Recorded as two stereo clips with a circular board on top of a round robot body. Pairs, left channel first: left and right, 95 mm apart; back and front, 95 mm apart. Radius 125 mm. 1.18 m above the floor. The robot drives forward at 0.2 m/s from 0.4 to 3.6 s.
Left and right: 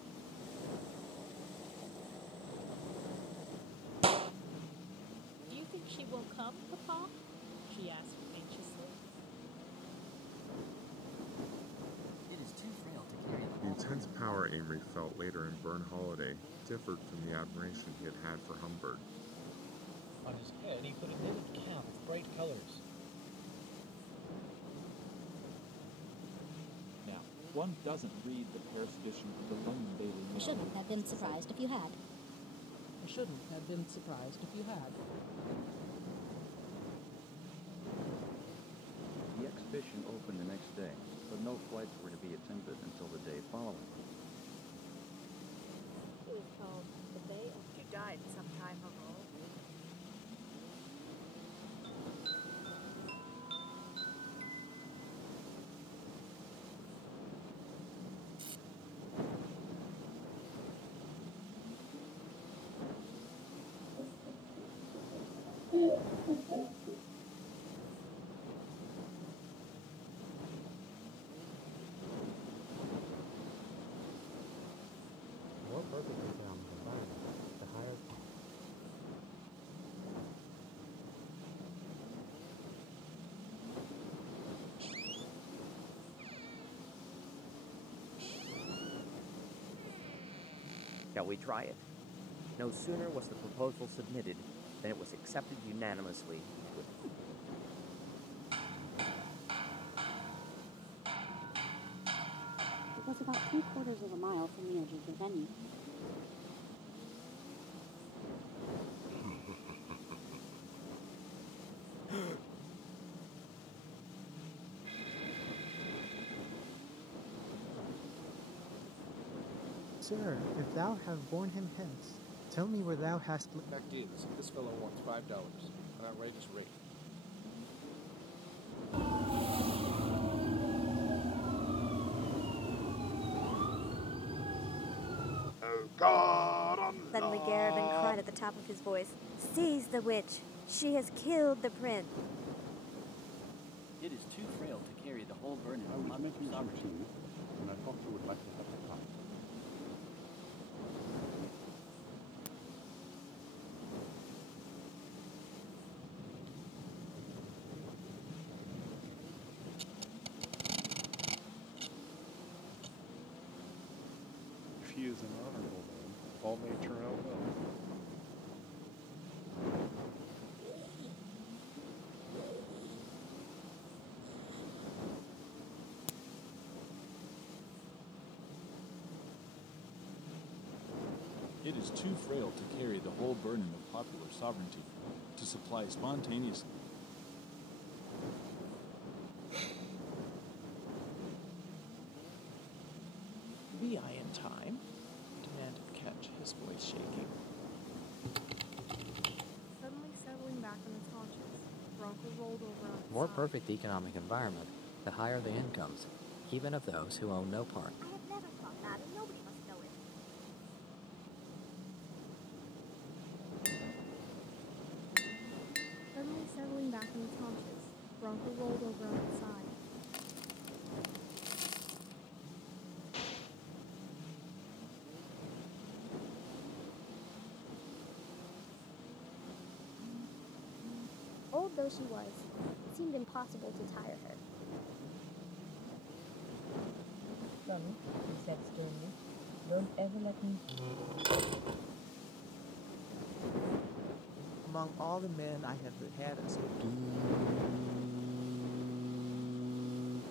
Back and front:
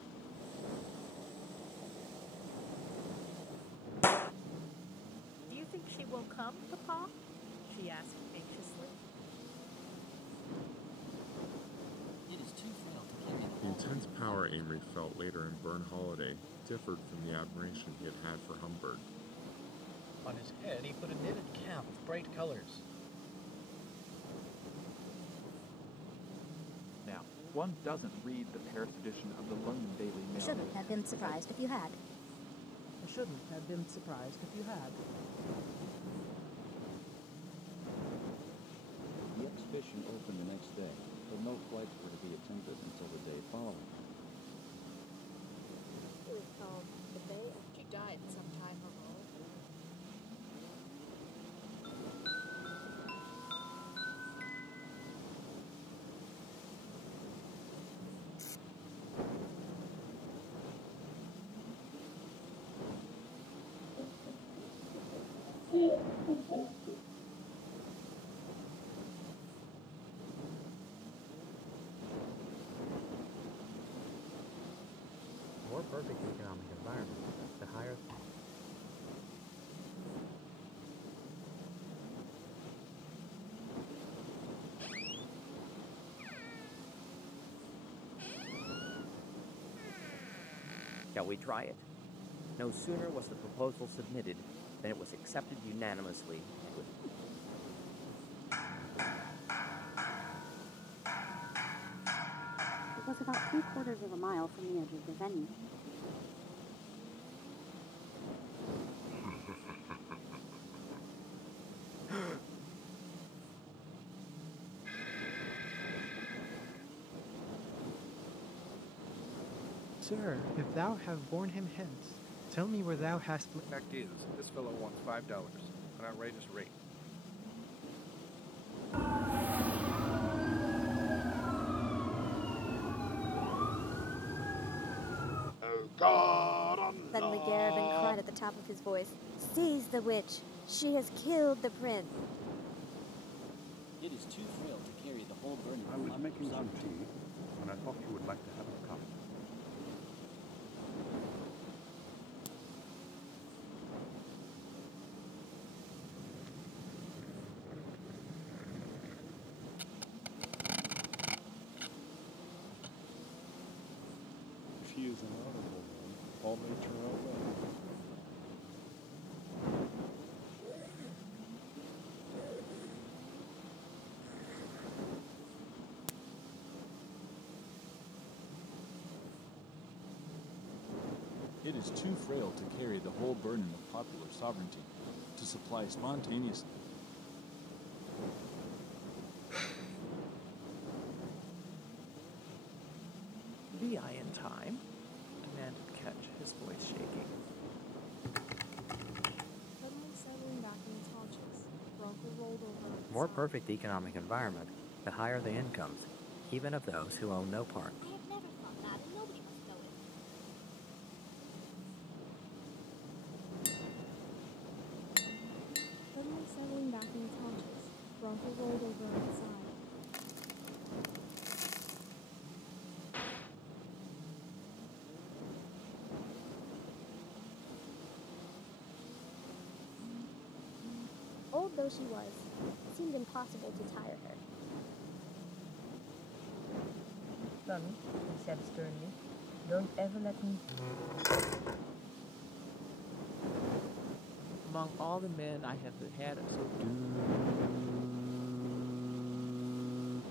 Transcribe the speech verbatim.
Do you think she will come, Papa? She asked anxiously. It is too frail to carry the intense power Amory felt later in Burn Holiday differed from the admiration he had had for Humbird. On his head, he put a knitted cap with bright colors. Now, one doesn't read the Paris edition of the London Daily Mail. I shouldn't have been surprised if you had. I shouldn't have been surprised if you had. The exhibition opened the next day, but no flights were to be attempted until the day following. It was called The Bay of You Died some time ago. More perfect economic environment, the higher... Shall we try it? No sooner was the proposal submitted than it was accepted unanimously and with... It was about three quarters of a mile from the edge of the venue. Sir, if thou have borne him hence, tell me where thou hast... The fact is, this fellow wants five dollars, an outrageous rate. Oh God! Suddenly Garabin cried at the top of his voice, "Seize the witch! She has killed the prince!" It is too frail to carry the whole burden. I was making some tea, and I thought you would like to have a cup. He is an honorable man. All may turn out well. It is too frail to carry the whole burden of popular sovereignty, to supply spontaneous... Be I in time? Demanded Ketch, his voice shaking. Suddenly settling back on his haunches, Bronco rolled over on the More side. Perfect economic environment, the higher the incomes, even of those who own no part. I have never thought that, and nobody must know it. Suddenly settling back on his haunches, Bronco rolled over on his side. Old though she was, it seemed impossible to tire her. Son, he said sternly, don't ever let me... Among all the men I have had so...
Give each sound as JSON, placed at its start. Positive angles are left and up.
{"t": 4.0, "sound": "a gunshot", "azimuth_deg": -110}
{"t": 5.5, "sound": "a woman speaking", "azimuth_deg": -115}
{"t": 12.3, "sound": "a man speaking", "azimuth_deg": -145}
{"t": 13.6, "sound": "a man speaking", "azimuth_deg": -140}
{"t": 20.2, "sound": "a man speaking", "azimuth_deg": -100}
{"t": 27.1, "sound": "a man speaking", "azimuth_deg": -105}
{"t": 30.4, "sound": "a woman speaking", "azimuth_deg": -115}
{"t": 33.0, "sound": "a woman speaking", "azimuth_deg": 120}
{"t": 39.3, "sound": "a man speaking", "azimuth_deg": -170}
{"t": 46.3, "sound": "a woman speaking", "azimuth_deg": -130}
{"t": 47.7, "sound": "a woman speaking", "azimuth_deg": -160}
{"t": 51.8, "sound": "a chime", "azimuth_deg": -105}
{"t": 58.4, "sound": "tape being pulled", "azimuth_deg": -125}
{"t": 64.0, "sound": "laughter", "azimuth_deg": -140}
{"t": 75.6, "sound": "a man speaking", "azimuth_deg": -70}
{"t": 78.1, "sound": "tapping", "azimuth_deg": -90}
{"t": 84.8, "sound": "a squeak", "azimuth_deg": -105}
{"t": 91.2, "sound": "a man speaking", "azimuth_deg": -135}
{"t": 97.0, "sound": "a cat meowing", "azimuth_deg": -155}
{"t": 98.5, "sound": "hammering", "azimuth_deg": -115}
{"t": 103.0, "sound": "a woman speaking", "azimuth_deg": -110}
{"t": 109.1, "sound": "laughter", "azimuth_deg": -80}
{"t": 112.1, "sound": "a gasp", "azimuth_deg": 95}
{"t": 114.8, "sound": "an alarm", "azimuth_deg": -100}
{"t": 120.0, "sound": "a man speaking", "azimuth_deg": -75}
{"t": 123.7, "sound": "a man speaking", "azimuth_deg": -105}
{"t": 128.9, "sound": "a siren", "azimuth_deg": -65}
{"t": 135.6, "sound": "singing", "azimuth_deg": 145}
{"t": 137.1, "sound": "a woman speaking", "azimuth_deg": 145}
{"t": 144.0, "sound": "a man speaking", "azimuth_deg": 165}
{"t": 145.9, "sound": "a man speaking", "azimuth_deg": -115}
{"t": 152.4, "sound": "a crack", "azimuth_deg": 165}
{"t": 155.9, "sound": "snoring", "azimuth_deg": -90}
{"t": 159.8, "sound": "tape being pulled", "azimuth_deg": -75}
{"t": 164.8, "sound": "a man speaking", "azimuth_deg": -170}
{"t": 170.6, "sound": "a zipper", "azimuth_deg": -70}
{"t": 176.1, "sound": "a crack", "azimuth_deg": 95}
{"t": 181.6, "sound": "a man speaking", "azimuth_deg": 130}
{"t": 189.5, "sound": "breathing", "azimuth_deg": -95}
{"t": 193.7, "sound": "a woman speaking", "azimuth_deg": 110}
{"t": 198.2, "sound": "typing on a keyboard", "azimuth_deg": -115}
{"t": 199.8, "sound": "a woman speaking", "azimuth_deg": 165}
{"t": 203.1, "sound": "a man speaking", "azimuth_deg": 115}
{"t": 208.0, "sound": "a woman speaking", "azimuth_deg": -155}
{"t": 213.7, "sound": "tapping", "azimuth_deg": 165}
{"t": 216.2, "sound": "a woman speaking", "azimuth_deg": -160}
{"t": 220.0, "sound": "a crack", "azimuth_deg": 125}
{"t": 223.1, "sound": "an explosion", "azimuth_deg": 105}
{"t": 230.0, "sound": "a phone buzzing", "azimuth_deg": -70}
{"t": 231.5, "sound": "a woman speaking", "azimuth_deg": 135}
{"t": 237.7, "sound": "a woman speaking", "azimuth_deg": -90}
{"t": 240.7, "sound": "a door slam", "azimuth_deg": -120}
{"t": 244.6, "sound": "a woman speaking", "azimuth_deg": 120}
{"t": 246.8, "sound": "singing", "azimuth_deg": -70}